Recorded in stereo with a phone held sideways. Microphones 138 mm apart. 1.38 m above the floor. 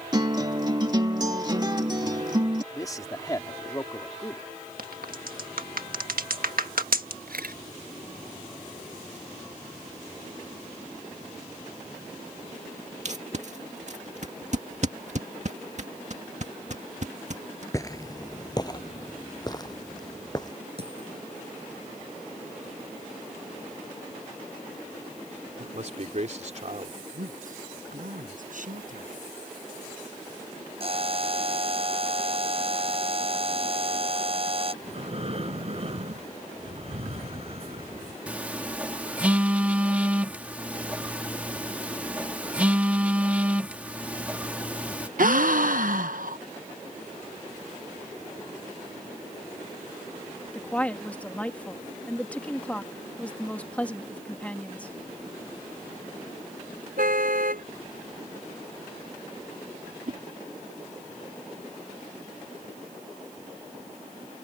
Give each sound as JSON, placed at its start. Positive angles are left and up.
{"t": 0.1, "sound": "a guitar", "side_deg": -30}
{"t": 2.7, "sound": "a man speaking", "side_deg": 25}
{"t": 4.8, "sound": "a crack", "side_deg": -80}
{"t": 7.3, "sound": "a camera shutter", "side_deg": -90}
{"t": 13.1, "sound": "tape being pulled", "side_deg": -50}
{"t": 17.7, "sound": "footsteps", "side_deg": 20}
{"t": 20.8, "sound": "a dropped coin", "side_deg": -45}
{"t": 25.6, "sound": "a man speaking", "side_deg": -55}
{"t": 27.1, "sound": "a man speaking", "side_deg": -65}
{"t": 30.8, "sound": "a buzzer", "side_deg": -40}
{"t": 34.8, "sound": "breathing", "side_deg": -45}
{"t": 38.3, "sound": "a phone buzzing", "side_deg": -10}
{"t": 45.2, "sound": "a gasp", "side_deg": -70}
{"t": 50.5, "sound": "a woman speaking", "side_deg": 10}
{"t": 57.0, "sound": "a car horn", "side_deg": -70}
{"t": 60.1, "sound": "a whoosh", "side_deg": -65}